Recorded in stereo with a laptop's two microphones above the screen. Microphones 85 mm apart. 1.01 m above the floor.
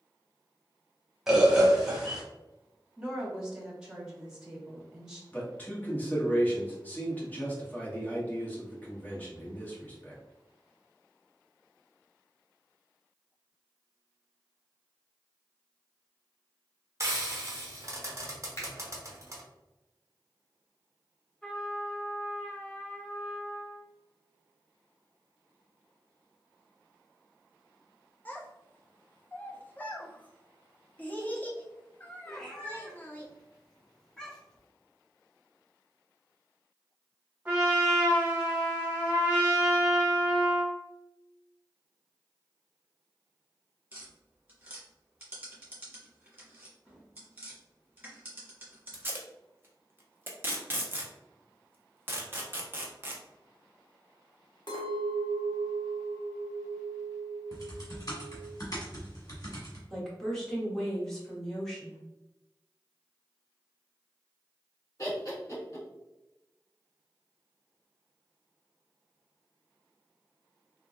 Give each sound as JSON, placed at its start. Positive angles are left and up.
{"t": 1.3, "sound": "a bird", "side_deg": -5, "distance_m": 1.1}
{"t": 3.0, "sound": "a woman speaking", "side_deg": -10, "distance_m": 1.6}
{"t": 5.3, "sound": "a man speaking", "side_deg": 20, "distance_m": 1.3}
{"t": 17.0, "sound": "frying", "side_deg": -35, "distance_m": 0.7}
{"t": 18.6, "sound": "a finger snap", "side_deg": 35, "distance_m": 1.1}
{"t": 21.4, "sound": "a trumpet", "side_deg": 10, "distance_m": 0.8}
{"t": 28.2, "sound": "a child speaking", "side_deg": 20, "distance_m": 1.0}
{"t": 32.2, "sound": "a cat meowing", "side_deg": 5, "distance_m": 1.2}
{"t": 37.5, "sound": "a trumpet", "side_deg": -15, "distance_m": 1.3}
{"t": 43.9, "sound": "tapping", "side_deg": -20, "distance_m": 1.5}
{"t": 48.9, "sound": "tape being pulled", "side_deg": -25, "distance_m": 0.5}
{"t": 54.7, "sound": "a clink", "side_deg": 65, "distance_m": 0.8}
{"t": 57.5, "sound": "typing on a keyboard", "side_deg": 50, "distance_m": 1.3}
{"t": 59.9, "sound": "a woman speaking", "side_deg": 5, "distance_m": 1.5}
{"t": 65.0, "sound": "laughter", "side_deg": 40, "distance_m": 1.8}